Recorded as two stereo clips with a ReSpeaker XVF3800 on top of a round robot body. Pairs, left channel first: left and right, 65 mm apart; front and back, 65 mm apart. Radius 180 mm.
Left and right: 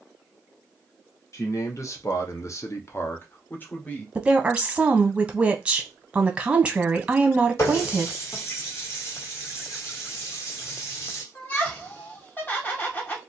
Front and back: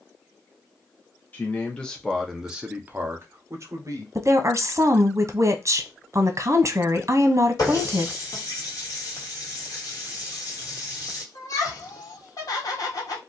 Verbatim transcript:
She named a spot in the city park which would be... But there are some with which, on the contrary, I am not acquainted.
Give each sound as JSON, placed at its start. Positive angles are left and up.
{"t": 1.3, "sound": "a man speaking", "azimuth_deg": 55, "distance_m": 1.1}
{"t": 4.2, "sound": "a woman speaking", "azimuth_deg": -155, "distance_m": 0.9}
{"t": 7.6, "sound": "a running tap", "azimuth_deg": 40, "distance_m": 1.3}
{"t": 11.3, "sound": "laughter", "azimuth_deg": 30, "distance_m": 1.7}